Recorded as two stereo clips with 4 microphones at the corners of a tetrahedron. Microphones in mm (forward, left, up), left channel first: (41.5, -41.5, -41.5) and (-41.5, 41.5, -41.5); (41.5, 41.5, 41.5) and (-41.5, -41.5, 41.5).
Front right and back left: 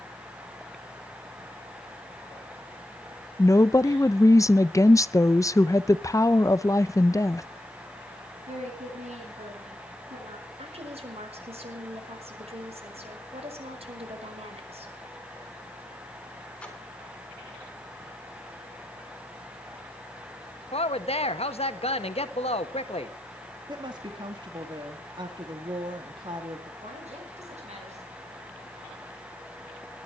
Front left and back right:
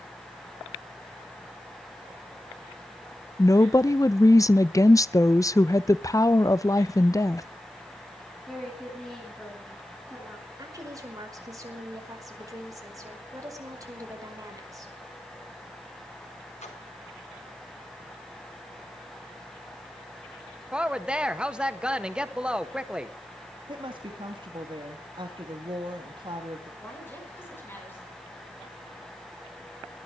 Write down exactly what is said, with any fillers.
Nobody would reason against those who had the power of life and death. Very good name, Bertie. But now, after these remarks concerning the effects of the dream sensor, let us now turn to the dynamics. Forward there! How's that gun? And get below, quickly! It must be comfortable there, after the roar and clatter of the... Why don't you kiss it matters?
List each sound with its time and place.
3.4 s a woman speaking: 5° right, 0.6 m
8.5 s a woman speaking: 135° left, 9.5 m
10.6 s a woman speaking: 165° left, 5 m
16.6 s a splash: 35° left, 4 m
20.7 s a woman speaking: 55° right, 1.5 m
23.7 s a woman speaking: straight behind, 2.5 m
26.8 s a woman speaking: 115° left, 9.5 m